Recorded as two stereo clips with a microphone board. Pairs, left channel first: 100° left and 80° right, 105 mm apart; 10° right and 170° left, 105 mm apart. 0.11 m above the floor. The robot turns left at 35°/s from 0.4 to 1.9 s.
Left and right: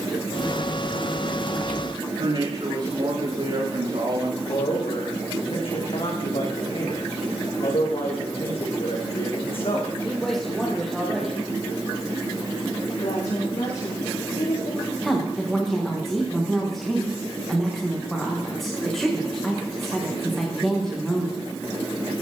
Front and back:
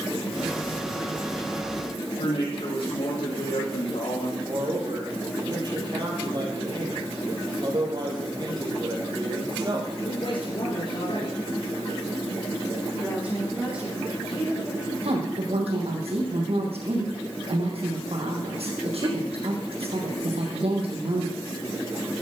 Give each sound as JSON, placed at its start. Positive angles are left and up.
{"t": 2.2, "sound": "a man speaking", "azimuth_deg": -45, "distance_m": 8.0}
{"t": 4.4, "sound": "a man speaking", "azimuth_deg": 125, "distance_m": 6.0}
{"t": 10.1, "sound": "a man speaking", "azimuth_deg": 15, "distance_m": 3.0}
{"t": 13.0, "sound": "a woman speaking", "azimuth_deg": 90, "distance_m": 6.0}
{"t": 15.0, "sound": "a woman speaking", "azimuth_deg": -175, "distance_m": 6.0}